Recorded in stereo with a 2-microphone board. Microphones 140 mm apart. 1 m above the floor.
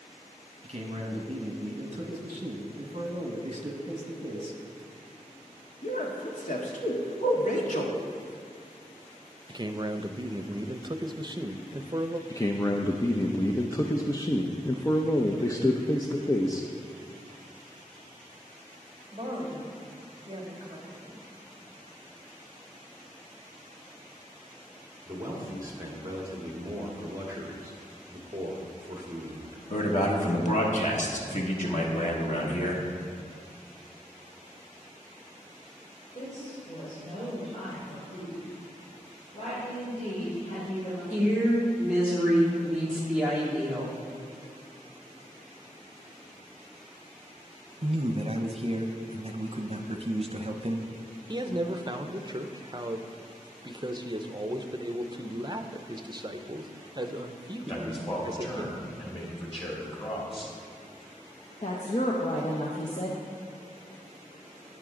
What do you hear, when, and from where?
0.6 s a man speaking: 45° right (ahead or behind), 1.5 m
5.8 s a man speaking: 60° left (ahead or behind), 1.6 m
9.5 s a man speaking: 30° right (ahead or behind), 0.5 m
12.3 s a man speaking: 25° left (ahead or behind), 0.6 m
19.1 s a woman speaking: 30° right (ahead or behind), 2 m
25.1 s a man speaking: 25° right (ahead or behind), 1.9 m
29.7 s a man speaking: 60° left (ahead or behind), 1.5 m
36.1 s a woman speaking: 50° left (ahead or behind), 4 m
41.1 s a woman speaking: 10° right (ahead or behind), 3 m
47.8 s a man speaking: 45° right (ahead or behind), 0.7 m
51.3 s a man speaking: 30° right (ahead or behind), 0.6 m
57.7 s a man speaking: 40° left (ahead or behind), 2.5 m
61.6 s a woman speaking: 50° left (ahead or behind), 1.0 m